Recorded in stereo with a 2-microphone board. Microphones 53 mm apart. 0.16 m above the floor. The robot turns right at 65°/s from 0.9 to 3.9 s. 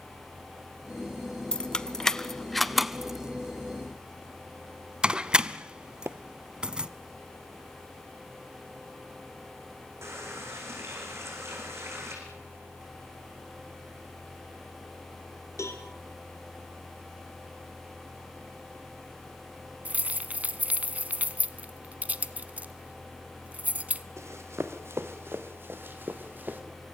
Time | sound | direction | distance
1.5 | keys jangling | 20° left (ahead or behind) | 0.7 m
6.0 | a splash | 55° right (ahead or behind) | 1.0 m
10.0 | a running tap | 60° right (ahead or behind) | 6 m
15.6 | a cowbell | 70° left (ahead or behind) | 3 m
19.9 | keys jangling | 30° right (ahead or behind) | 1.0 m
24.2 | running footsteps | 65° right (ahead or behind) | 2.5 m